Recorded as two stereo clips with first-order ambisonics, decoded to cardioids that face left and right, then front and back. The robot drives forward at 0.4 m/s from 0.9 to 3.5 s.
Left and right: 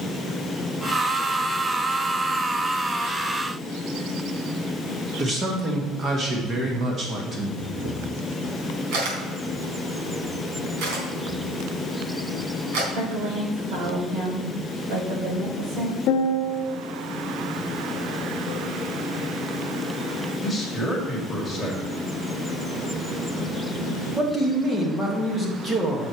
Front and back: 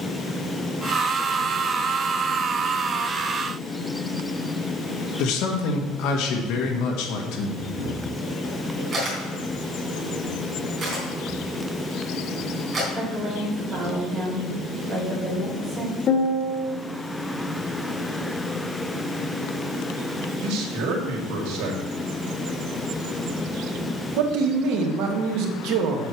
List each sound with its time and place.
5.2 s a man speaking: 25° right, 1.5 m
7.6 s a camera shutter: 110° right, 4 m
12.9 s a woman speaking: 105° right, 4 m
16.1 s a piano: 60° left, 1.1 m
20.4 s a man speaking: 175° left, 2.5 m
24.2 s a man speaking: 170° right, 1.6 m